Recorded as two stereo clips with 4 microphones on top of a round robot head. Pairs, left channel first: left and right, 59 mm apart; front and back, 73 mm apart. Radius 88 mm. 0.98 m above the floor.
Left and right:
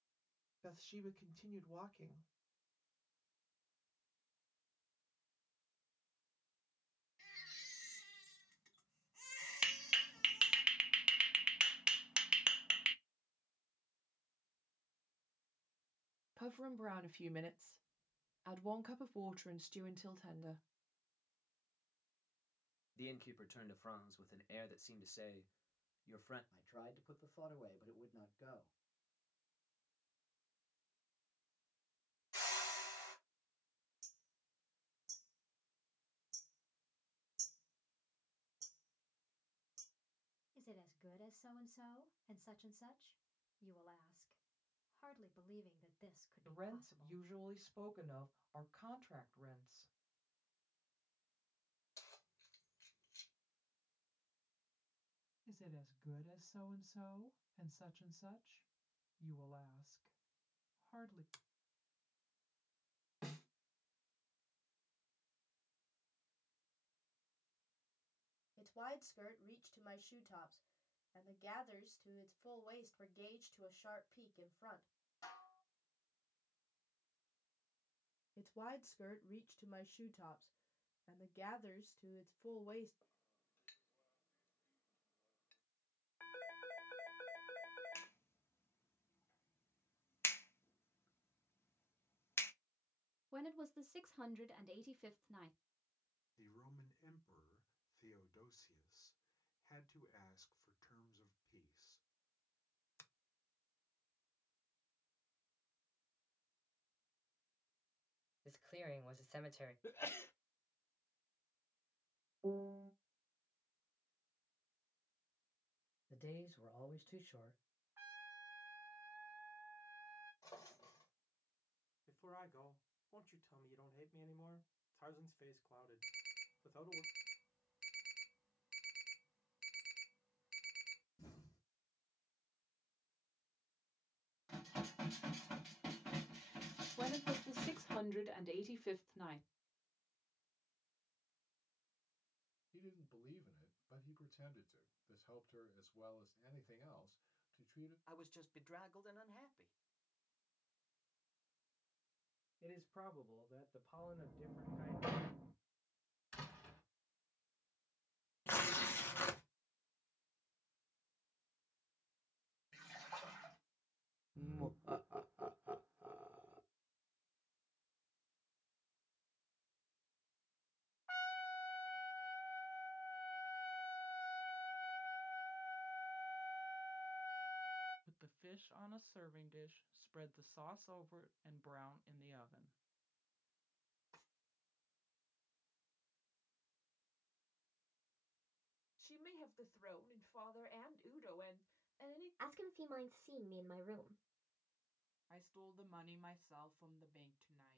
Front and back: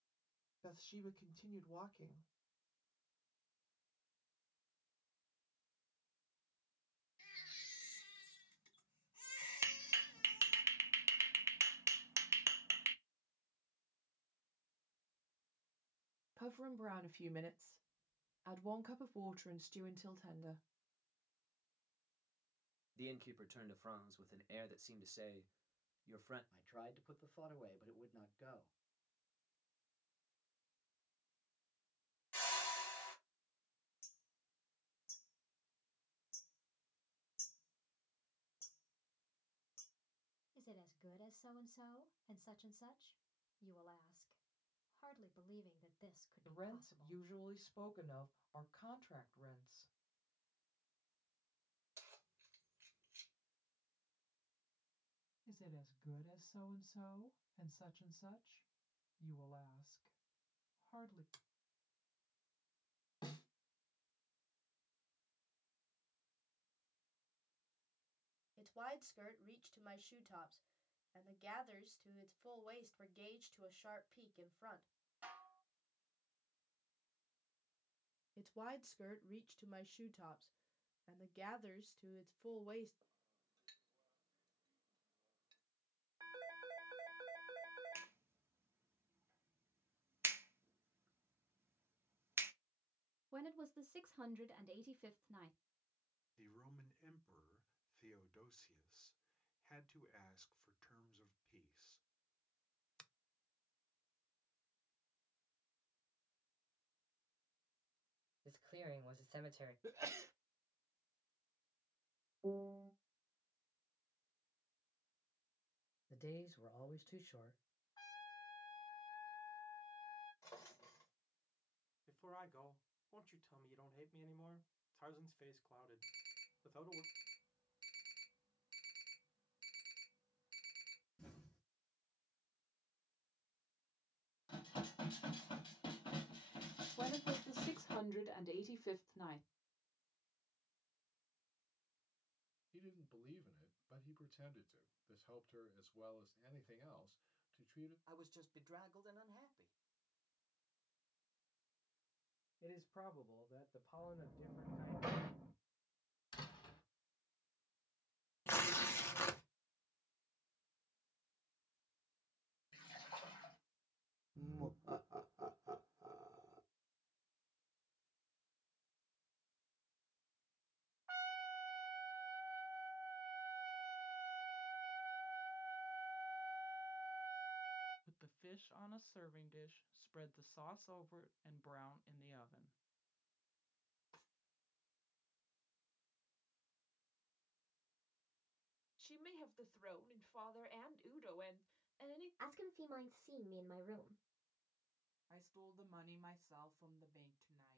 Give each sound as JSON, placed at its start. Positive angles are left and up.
{"t": 0.6, "sound": "a woman speaking", "azimuth_deg": 0, "distance_m": 1.2}
{"t": 7.2, "sound": "a baby crying", "azimuth_deg": 0, "distance_m": 1.4}
{"t": 9.6, "sound": "a clap", "azimuth_deg": -160, "distance_m": 0.5}
{"t": 16.4, "sound": "a woman speaking", "azimuth_deg": -145, "distance_m": 0.6}
{"t": 23.0, "sound": "a man speaking", "azimuth_deg": 130, "distance_m": 0.8}
{"t": 26.5, "sound": "a man speaking", "azimuth_deg": 70, "distance_m": 1.2}
{"t": 32.3, "sound": "a whoosh", "azimuth_deg": 60, "distance_m": 1.2}
{"t": 34.0, "sound": "hammering", "azimuth_deg": -65, "distance_m": 0.5}
{"t": 40.5, "sound": "a woman speaking", "azimuth_deg": 15, "distance_m": 1.0}
{"t": 46.5, "sound": "a woman speaking", "azimuth_deg": -10, "distance_m": 1.1}
{"t": 52.0, "sound": "keys jangling", "azimuth_deg": 125, "distance_m": 0.7}
{"t": 55.5, "sound": "a woman speaking", "azimuth_deg": 5, "distance_m": 1.4}
{"t": 61.3, "sound": "a finger snap", "azimuth_deg": -175, "distance_m": 0.9}
{"t": 63.2, "sound": "a snare drum", "azimuth_deg": 0, "distance_m": 1.4}
{"t": 68.6, "sound": "a woman speaking", "azimuth_deg": 95, "distance_m": 1.1}
{"t": 75.2, "sound": "dishes clattering", "azimuth_deg": 110, "distance_m": 0.6}
{"t": 78.4, "sound": "a woman speaking", "azimuth_deg": 85, "distance_m": 0.6}
{"t": 83.0, "sound": "a clink", "azimuth_deg": 145, "distance_m": 0.8}
{"t": 86.2, "sound": "a phone ringing", "azimuth_deg": 145, "distance_m": 0.8}
{"t": 88.0, "sound": "a clap", "azimuth_deg": 125, "distance_m": 0.6}
{"t": 93.3, "sound": "a woman speaking", "azimuth_deg": -150, "distance_m": 0.8}
{"t": 96.4, "sound": "a man speaking", "azimuth_deg": 80, "distance_m": 0.9}
{"t": 103.0, "sound": "a finger snap", "azimuth_deg": 75, "distance_m": 0.6}
{"t": 108.5, "sound": "a man speaking", "azimuth_deg": 180, "distance_m": 1.0}
{"t": 109.8, "sound": "a sneeze", "azimuth_deg": 135, "distance_m": 0.7}
{"t": 112.4, "sound": "a piano", "azimuth_deg": -125, "distance_m": 0.8}
{"t": 116.1, "sound": "a man speaking", "azimuth_deg": 45, "distance_m": 0.7}
{"t": 118.0, "sound": "a trumpet", "azimuth_deg": -35, "distance_m": 0.8}
{"t": 120.4, "sound": "a drawer", "azimuth_deg": 45, "distance_m": 1.0}
{"t": 122.1, "sound": "a man speaking", "azimuth_deg": 70, "distance_m": 1.1}
{"t": 126.0, "sound": "an alarm", "azimuth_deg": -175, "distance_m": 1.1}
{"t": 131.2, "sound": "an explosion", "azimuth_deg": 75, "distance_m": 0.6}
{"t": 134.5, "sound": "dishes clattering", "azimuth_deg": 0, "distance_m": 1.4}
{"t": 137.0, "sound": "a woman speaking", "azimuth_deg": 5, "distance_m": 1.1}
{"t": 142.7, "sound": "a man speaking", "azimuth_deg": 90, "distance_m": 1.1}
{"t": 148.1, "sound": "a man speaking", "azimuth_deg": 160, "distance_m": 0.8}
{"t": 152.6, "sound": "a man speaking", "azimuth_deg": 10, "distance_m": 0.7}
{"t": 154.0, "sound": "a sliding door", "azimuth_deg": -105, "distance_m": 0.7}
{"t": 156.3, "sound": "a door slam", "azimuth_deg": 15, "distance_m": 1.2}
{"t": 158.5, "sound": "tearing paper", "azimuth_deg": 50, "distance_m": 0.8}
{"t": 162.7, "sound": "a splash", "azimuth_deg": 5, "distance_m": 1.3}
{"t": 164.3, "sound": "laughter", "azimuth_deg": -150, "distance_m": 0.7}
{"t": 171.1, "sound": "a trumpet", "azimuth_deg": 135, "distance_m": 0.6}
{"t": 178.1, "sound": "a woman speaking", "azimuth_deg": -55, "distance_m": 0.5}
{"t": 184.1, "sound": "a drawer", "azimuth_deg": -40, "distance_m": 0.8}
{"t": 189.0, "sound": "a woman speaking", "azimuth_deg": 75, "distance_m": 1.2}
{"t": 192.4, "sound": "a woman speaking", "azimuth_deg": -135, "distance_m": 0.7}
{"t": 195.3, "sound": "a woman speaking", "azimuth_deg": -155, "distance_m": 1.1}